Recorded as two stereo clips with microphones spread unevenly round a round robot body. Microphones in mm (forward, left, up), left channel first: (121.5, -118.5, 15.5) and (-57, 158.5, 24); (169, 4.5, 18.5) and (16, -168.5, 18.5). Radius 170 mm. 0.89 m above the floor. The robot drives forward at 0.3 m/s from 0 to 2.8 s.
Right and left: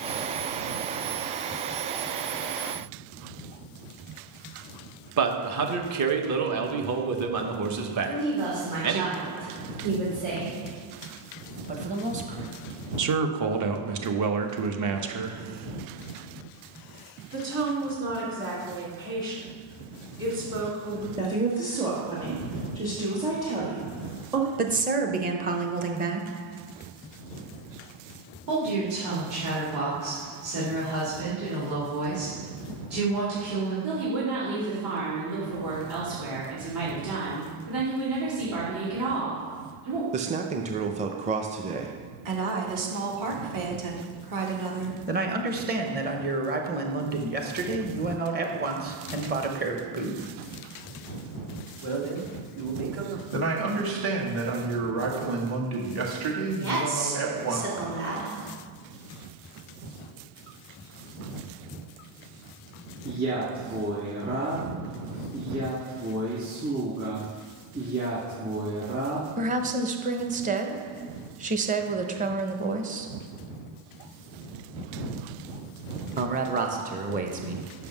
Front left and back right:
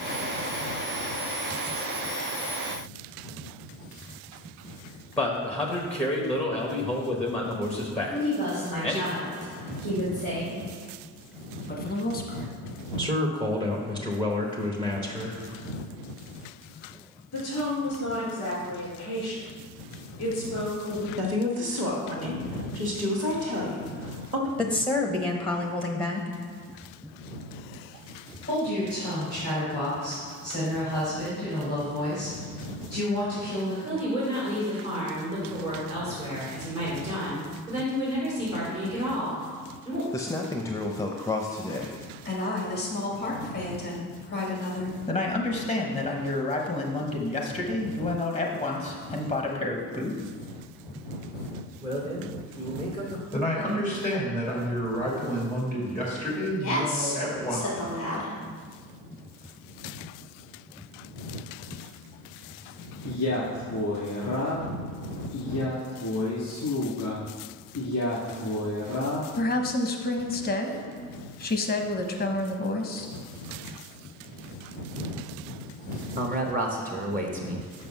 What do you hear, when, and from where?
5.2 s a man speaking: 135° left, 1.0 m
8.1 s a woman speaking: 115° left, 3.5 m
11.7 s a man speaking: 65° left, 1.1 m
13.0 s a man speaking: 155° left, 0.8 m
17.3 s a woman speaking: 70° left, 3 m
21.2 s a woman speaking: 160° right, 1.5 m
24.6 s a woman speaking: 125° left, 0.8 m
28.5 s a woman speaking: 110° left, 3 m
33.8 s a woman speaking: 145° left, 3 m
40.1 s a man speaking: 100° left, 0.5 m
42.2 s a woman speaking: 105° left, 1.5 m
45.1 s a man speaking: 90° left, 1.0 m
51.8 s a man speaking: 145° left, 1.8 m
53.3 s a man speaking: 130° left, 2.0 m
56.6 s a woman speaking: 65° left, 3.5 m
63.0 s a man speaking: 60° left, 1.6 m
69.4 s a woman speaking: 65° left, 0.8 m
76.2 s a man speaking: 175° right, 0.8 m